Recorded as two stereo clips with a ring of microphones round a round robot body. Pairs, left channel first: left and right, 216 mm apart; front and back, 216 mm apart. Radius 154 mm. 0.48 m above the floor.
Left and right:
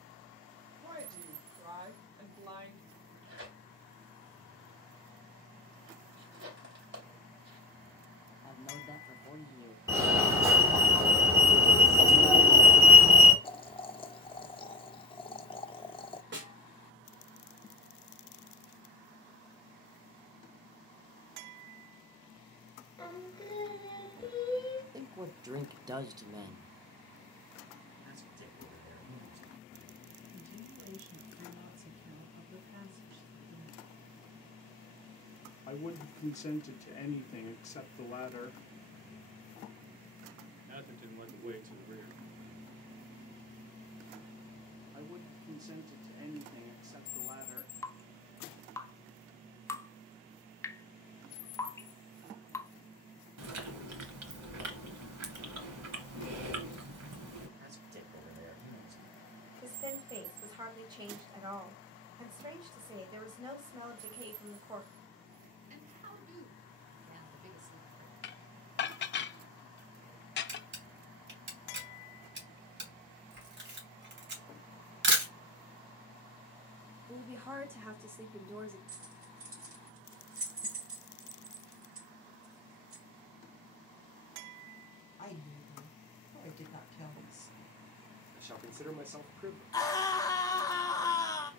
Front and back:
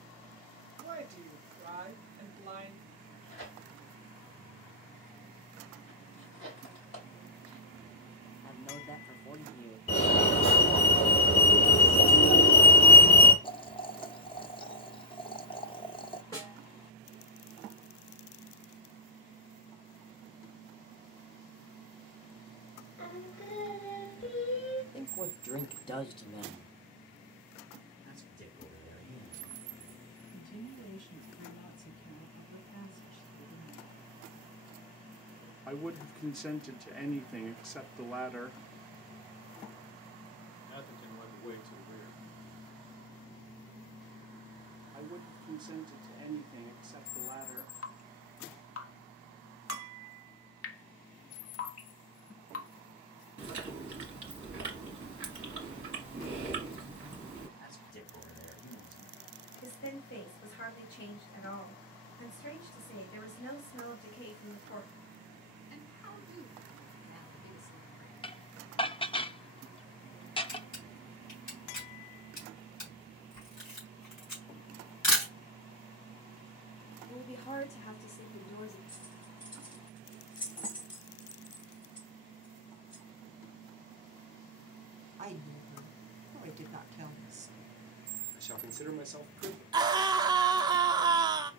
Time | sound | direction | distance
0.8 | a woman speaking | 150° right | 1.0 m
2.9 | tearing paper | 65° right | 3 m
8.4 | a man speaking | 55° left | 0.7 m
9.9 | a fire alarm | 25° right | 1.9 m
13.4 | boiling | 45° left | 0.6 m
16.3 | a snare drum | 75° right | 1.8 m
23.0 | singing | 25° left | 1.4 m
24.9 | a man speaking | 40° right | 0.8 m
28.0 | a man speaking | 60° right | 3.5 m
30.3 | a woman speaking | 65° right | 3 m
35.7 | a man speaking | 90° left | 0.7 m
40.7 | a man speaking | 60° right | 1.0 m
44.9 | a man speaking | 140° right | 0.8 m
47.8 | dripping | 15° left | 0.7 m
53.4 | chewing | 120° right | 1.0 m
57.6 | a man speaking | 55° right | 2.5 m
59.6 | a woman speaking | 25° right | 1.7 m
65.7 | a woman speaking | 35° right | 2.0 m
68.2 | dishes clattering | 65° left | 0.6 m
70.5 | a camera shutter | 60° right | 3 m
77.1 | a woman speaking | 20° right | 0.8 m
78.9 | keys jangling | 75° right | 3 m
85.2 | a woman speaking | 140° left | 1.3 m
88.3 | a man speaking | 155° right | 0.9 m
89.7 | a scream | 140° left | 0.7 m